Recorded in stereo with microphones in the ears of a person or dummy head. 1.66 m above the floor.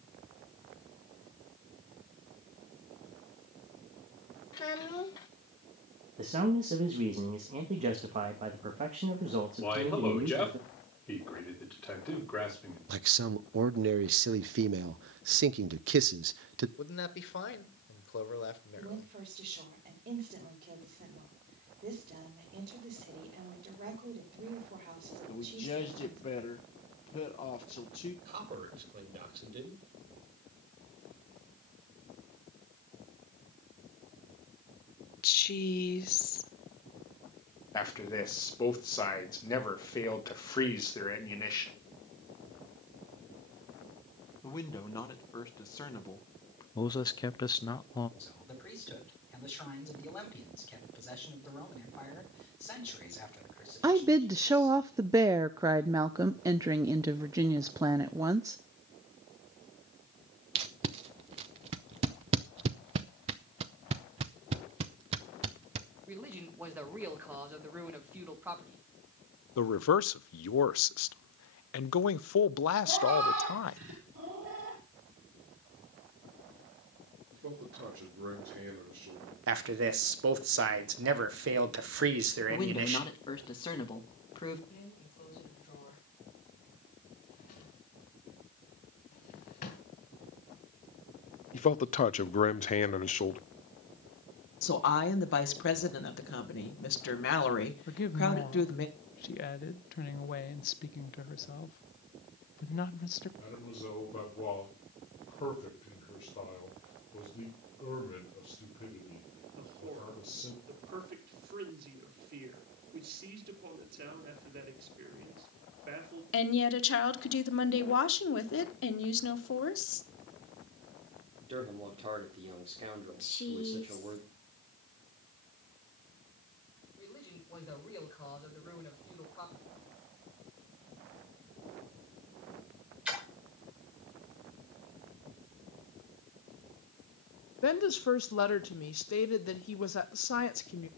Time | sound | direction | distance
4.5 | a child speaking | 20° left (ahead or behind) | 1.0 m
6.2 | a man speaking | 35° right (ahead or behind) | 2.0 m
9.6 | a man speaking | 10° left (ahead or behind) | 7.5 m
12.9 | a man speaking | 65° right (ahead or behind) | 0.7 m
16.8 | a man speaking | 65° left (ahead or behind) | 1.5 m
18.8 | a woman speaking | 50° right (ahead or behind) | 4.5 m
25.3 | a man speaking | 30° left (ahead or behind) | 1.2 m
28.2 | a man speaking | 55° right (ahead or behind) | 5 m
35.2 | a woman speaking | 50° left (ahead or behind) | 1.3 m
37.7 | a man speaking | 20° left (ahead or behind) | 2.5 m
44.4 | a man speaking | 20° left (ahead or behind) | 1.8 m
46.8 | a man speaking | 20° left (ahead or behind) | 0.5 m
48.2 | a man speaking | 10° left (ahead or behind) | 8.5 m
53.8 | a woman speaking | 20° right (ahead or behind) | 0.5 m
60.5 | tape being pulled | 30° right (ahead or behind) | 0.7 m
66.1 | a man speaking | 10° right (ahead or behind) | 2.5 m
69.6 | a man speaking | 80° left | 0.7 m
72.8 | a cat meowing | 80° right | 8 m
77.3 | a man speaking | 60° right (ahead or behind) | 5 m
79.5 | a man speaking | 65° right (ahead or behind) | 1.6 m
82.5 | a man speaking | 25° left (ahead or behind) | 1.9 m
84.7 | a drawer | 40° left (ahead or behind) | 3 m
91.5 | a man speaking | 40° left (ahead or behind) | 0.7 m
94.6 | a woman speaking | 60° left (ahead or behind) | 1.8 m
97.9 | a woman speaking | 50° left (ahead or behind) | 1.0 m
103.4 | a man speaking | 30° left (ahead or behind) | 5.5 m
109.5 | a man speaking | 55° right (ahead or behind) | 4.5 m
116.3 | a woman speaking | 75° left (ahead or behind) | 1.6 m
121.5 | a man speaking | 30° right (ahead or behind) | 4.5 m
123.2 | a woman speaking | 35° left (ahead or behind) | 3.5 m
127.0 | a man speaking | 20° left (ahead or behind) | 8 m
133.1 | a splash | 5° right (ahead or behind) | 5.5 m
137.6 | a woman speaking | 70° left (ahead or behind) | 0.7 m